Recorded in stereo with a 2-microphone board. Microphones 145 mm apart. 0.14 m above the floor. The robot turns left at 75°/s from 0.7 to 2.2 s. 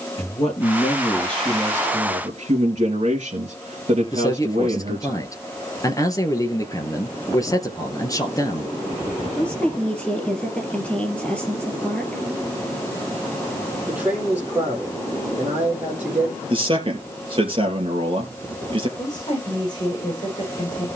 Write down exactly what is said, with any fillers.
And what memories she must have of human generations that had passed away. The Soviet forces complied, and as they were leaving the Kremlin, were set upon and shot down. Whose magnesia is it that contains essence of bark? The train was crowded, and I had to get... The second, said Savonarola, is that... Whose magnesia is it that contains...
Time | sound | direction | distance
0.2 | a man speaking | 55° left | 3 m
4.1 | a man speaking | 25° left (ahead or behind) | 2 m
9.4 | a woman speaking | 10° left (ahead or behind) | 3 m
13.9 | a man speaking | 10° right (ahead or behind) | 5 m
16.5 | a man speaking | 40° right (ahead or behind) | 3.5 m
19.0 | a woman speaking | 35° left (ahead or behind) | 9.5 m